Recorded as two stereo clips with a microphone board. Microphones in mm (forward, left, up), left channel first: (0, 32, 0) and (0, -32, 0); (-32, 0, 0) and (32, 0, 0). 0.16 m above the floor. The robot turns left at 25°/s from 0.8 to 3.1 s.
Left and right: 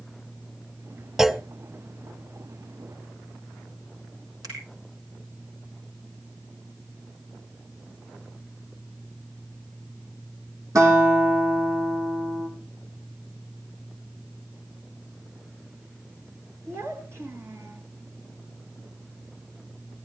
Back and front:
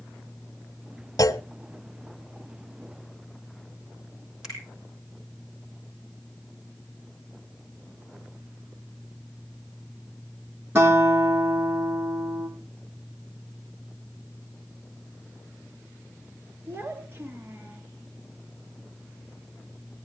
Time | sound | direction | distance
1.2 | a clunk | 175° right | 0.6 m
4.4 | a finger snap | 80° right | 6.5 m
10.8 | a guitar | 60° right | 4.5 m
16.7 | a child speaking | 55° right | 2 m